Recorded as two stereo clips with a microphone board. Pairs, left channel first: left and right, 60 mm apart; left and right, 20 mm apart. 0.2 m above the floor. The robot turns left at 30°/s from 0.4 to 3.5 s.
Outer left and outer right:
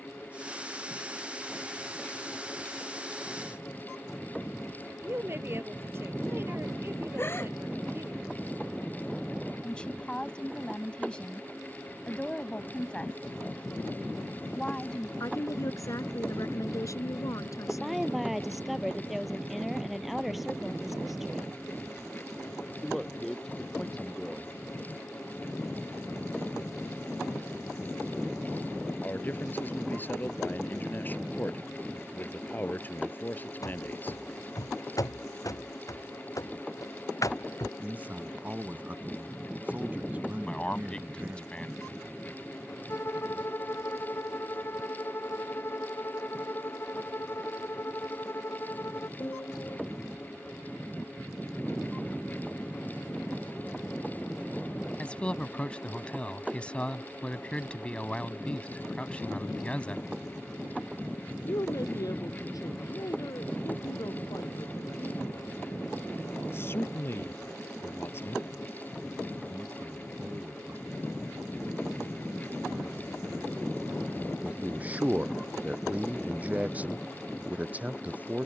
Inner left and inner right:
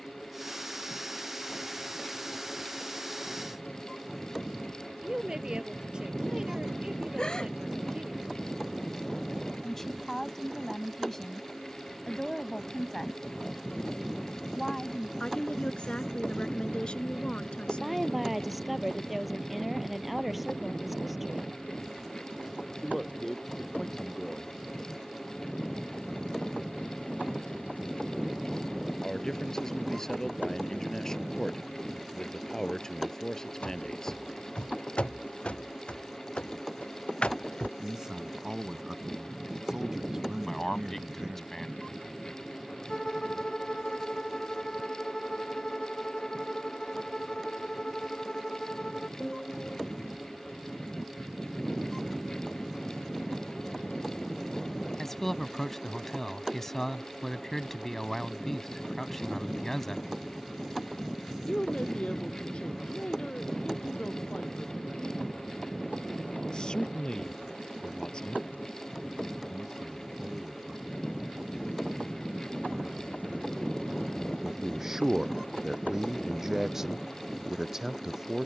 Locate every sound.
5.0 s a woman speaking: 45° right (ahead or behind)
7.2 s a gasp: 40° left (ahead or behind)
9.6 s a woman speaking: 20° left (ahead or behind)
15.2 s a woman speaking: 65° left (ahead or behind)
17.7 s a woman speaking: centre (ahead or behind)
22.8 s a man speaking: 5° left (ahead or behind)
29.0 s a man speaking: 30° left (ahead or behind)
33.6 s running footsteps: 70° left (ahead or behind); by 37.7 s 60° left (ahead or behind)
37.8 s a man speaking: 30° right (ahead or behind)
40.5 s a man speaking: 20° left (ahead or behind)
42.9 s a violin: 40° left (ahead or behind)
49.2 s a piano: 45° left (ahead or behind)
55.0 s a man speaking: 20° left (ahead or behind)
61.4 s a woman speaking: 80° left
66.5 s a man speaking: 40° left (ahead or behind)
69.5 s a man speaking: 45° right (ahead or behind)
74.4 s a man speaking: 25° right (ahead or behind)